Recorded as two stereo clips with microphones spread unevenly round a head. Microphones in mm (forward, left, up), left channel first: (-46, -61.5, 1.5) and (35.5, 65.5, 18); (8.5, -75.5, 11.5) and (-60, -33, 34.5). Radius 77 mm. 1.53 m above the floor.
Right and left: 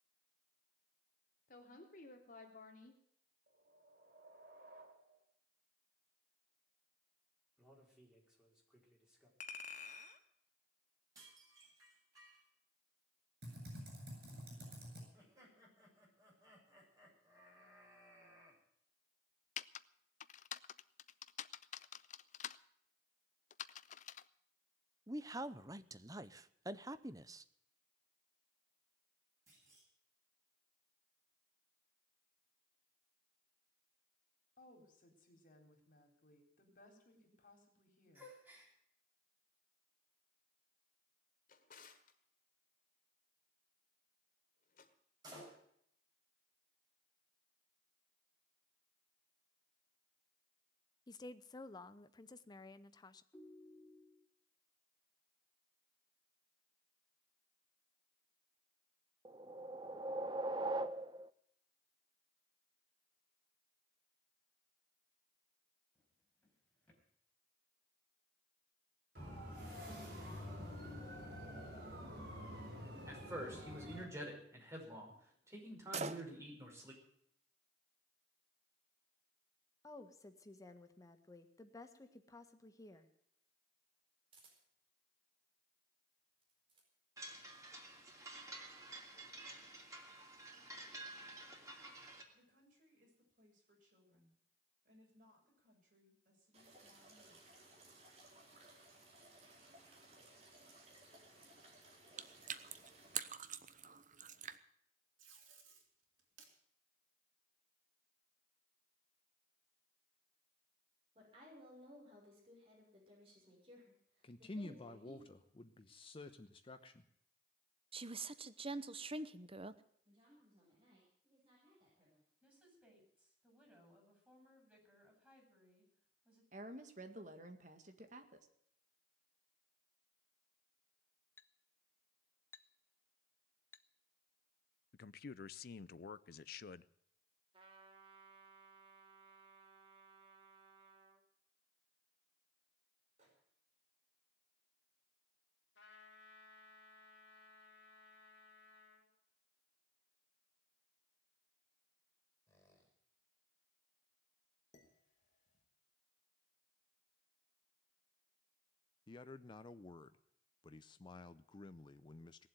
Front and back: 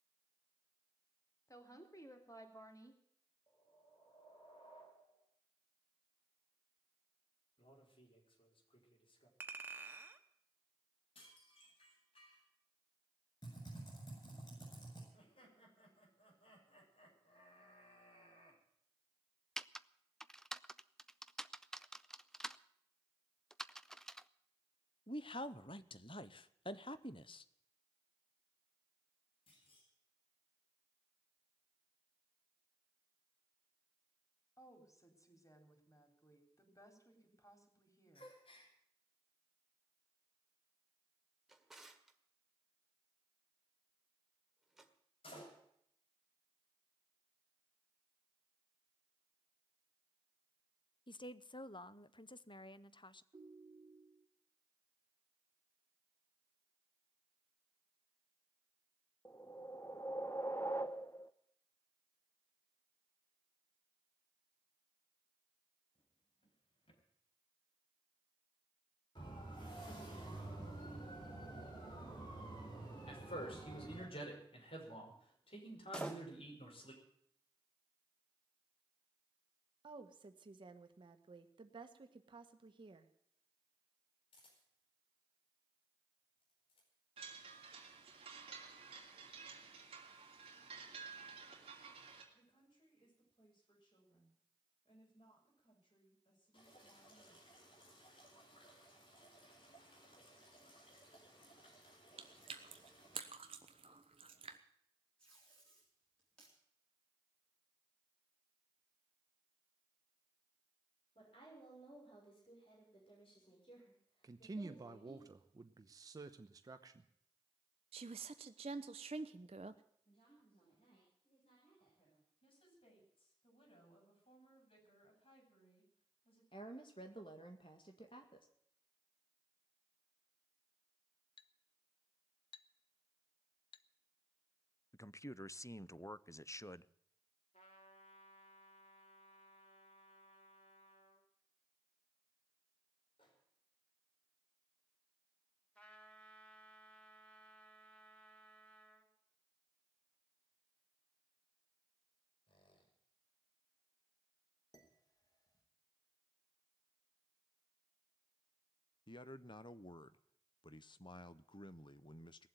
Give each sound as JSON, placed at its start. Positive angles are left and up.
{"t": 1.5, "sound": "a woman speaking", "azimuth_deg": -80, "distance_m": 4.0}
{"t": 3.5, "sound": "a whoosh", "azimuth_deg": 35, "distance_m": 3.0}
{"t": 7.6, "sound": "a man speaking", "azimuth_deg": -30, "distance_m": 5.0}
{"t": 9.4, "sound": "a clink", "azimuth_deg": -165, "distance_m": 1.4}
{"t": 11.2, "sound": "dishes clattering", "azimuth_deg": -10, "distance_m": 8.0}
{"t": 13.4, "sound": "typing on a keyboard", "azimuth_deg": 30, "distance_m": 8.0}
{"t": 15.1, "sound": "laughter", "azimuth_deg": -10, "distance_m": 6.5}
{"t": 19.6, "sound": "typing on a keyboard", "azimuth_deg": -130, "distance_m": 0.5}
{"t": 25.1, "sound": "a man speaking", "azimuth_deg": -15, "distance_m": 0.8}
{"t": 29.5, "sound": "a clunk", "azimuth_deg": -15, "distance_m": 8.0}
{"t": 34.6, "sound": "a woman speaking", "azimuth_deg": -80, "distance_m": 4.0}
{"t": 38.1, "sound": "a gasp", "azimuth_deg": -20, "distance_m": 4.5}
{"t": 41.5, "sound": "a drawer", "azimuth_deg": -140, "distance_m": 1.6}
{"t": 45.2, "sound": "a door slam", "azimuth_deg": -10, "distance_m": 6.5}
{"t": 51.1, "sound": "a woman speaking", "azimuth_deg": -55, "distance_m": 0.8}
{"t": 53.3, "sound": "a ringtone", "azimuth_deg": 160, "distance_m": 2.0}
{"t": 59.2, "sound": "a whoosh", "azimuth_deg": 45, "distance_m": 0.6}
{"t": 66.0, "sound": "a drawer", "azimuth_deg": -40, "distance_m": 4.5}
{"t": 69.2, "sound": "a siren", "azimuth_deg": 20, "distance_m": 8.5}
{"t": 73.1, "sound": "a man speaking", "azimuth_deg": -15, "distance_m": 5.5}
{"t": 75.9, "sound": "a door slam", "azimuth_deg": 65, "distance_m": 0.8}
{"t": 79.8, "sound": "a woman speaking", "azimuth_deg": 165, "distance_m": 1.6}
{"t": 84.3, "sound": "a camera shutter", "azimuth_deg": 0, "distance_m": 5.0}
{"t": 87.2, "sound": "a chime", "azimuth_deg": 125, "distance_m": 3.0}
{"t": 92.3, "sound": "a woman speaking", "azimuth_deg": 20, "distance_m": 7.5}
{"t": 96.5, "sound": "dripping", "azimuth_deg": 5, "distance_m": 4.5}
{"t": 102.2, "sound": "chewing", "azimuth_deg": 100, "distance_m": 0.9}
{"t": 105.2, "sound": "tape being pulled", "azimuth_deg": 55, "distance_m": 3.5}
{"t": 111.2, "sound": "a woman speaking", "azimuth_deg": 0, "distance_m": 6.5}
{"t": 114.2, "sound": "a man speaking", "azimuth_deg": 180, "distance_m": 0.9}
{"t": 117.9, "sound": "a woman speaking", "azimuth_deg": 115, "distance_m": 0.9}
{"t": 120.0, "sound": "a woman speaking", "azimuth_deg": 0, "distance_m": 7.0}
{"t": 122.4, "sound": "a woman speaking", "azimuth_deg": -25, "distance_m": 8.0}
{"t": 126.5, "sound": "a woman speaking", "azimuth_deg": 15, "distance_m": 1.9}
{"t": 131.4, "sound": "a clink", "azimuth_deg": -45, "distance_m": 0.5}
{"t": 134.9, "sound": "a man speaking", "azimuth_deg": -90, "distance_m": 0.6}
{"t": 137.5, "sound": "a trumpet", "azimuth_deg": 5, "distance_m": 1.7}
{"t": 143.2, "sound": "a microwave", "azimuth_deg": 10, "distance_m": 5.5}
{"t": 145.8, "sound": "a trumpet", "azimuth_deg": -110, "distance_m": 3.5}
{"t": 152.5, "sound": "a squeak", "azimuth_deg": -45, "distance_m": 5.0}
{"t": 154.7, "sound": "dishes clattering", "azimuth_deg": -75, "distance_m": 3.5}
{"t": 159.1, "sound": "a man speaking", "azimuth_deg": -60, "distance_m": 0.5}